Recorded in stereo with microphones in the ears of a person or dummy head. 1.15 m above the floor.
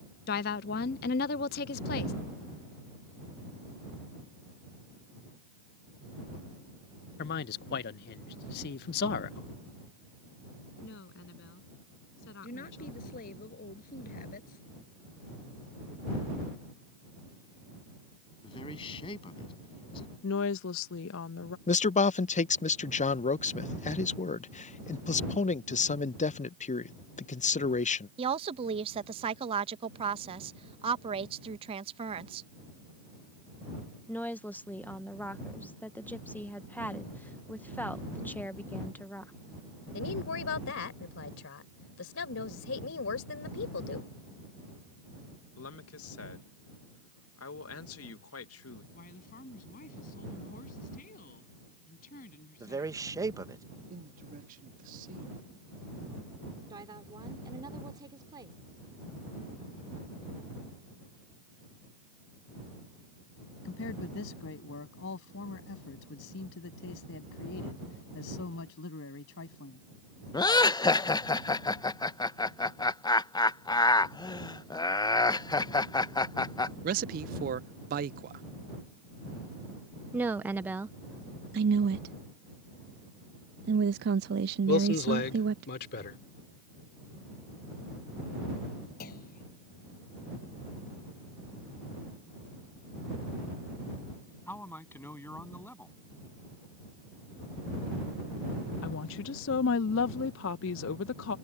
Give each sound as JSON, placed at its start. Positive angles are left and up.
{"t": 0.3, "sound": "a woman speaking", "side_deg": 45}
{"t": 7.2, "sound": "a man speaking", "side_deg": 50}
{"t": 10.8, "sound": "a woman speaking", "side_deg": 60}
{"t": 12.4, "sound": "a woman speaking", "side_deg": 45}
{"t": 18.4, "sound": "a man speaking", "side_deg": 25}
{"t": 20.2, "sound": "a woman speaking", "side_deg": 70}
{"t": 21.7, "sound": "a man speaking", "side_deg": 35}
{"t": 28.2, "sound": "a woman speaking", "side_deg": -35}
{"t": 34.1, "sound": "a woman speaking", "side_deg": 5}
{"t": 39.9, "sound": "a woman speaking", "side_deg": 85}
{"t": 45.6, "sound": "a man speaking", "side_deg": 65}
{"t": 48.9, "sound": "a woman speaking", "side_deg": 45}
{"t": 52.6, "sound": "a man speaking", "side_deg": -15}
{"t": 53.9, "sound": "a man speaking", "side_deg": -50}
{"t": 56.7, "sound": "a woman speaking", "side_deg": -25}
{"t": 63.6, "sound": "a man speaking", "side_deg": 75}
{"t": 70.3, "sound": "laughter", "side_deg": 25}
{"t": 76.8, "sound": "a man speaking", "side_deg": -50}
{"t": 80.1, "sound": "a woman speaking", "side_deg": -15}
{"t": 81.5, "sound": "a woman speaking", "side_deg": -60}
{"t": 84.7, "sound": "a man speaking", "side_deg": 55}
{"t": 89.0, "sound": "a clunk", "side_deg": 50}
{"t": 94.5, "sound": "a man speaking", "side_deg": 15}
{"t": 98.8, "sound": "a woman speaking", "side_deg": 65}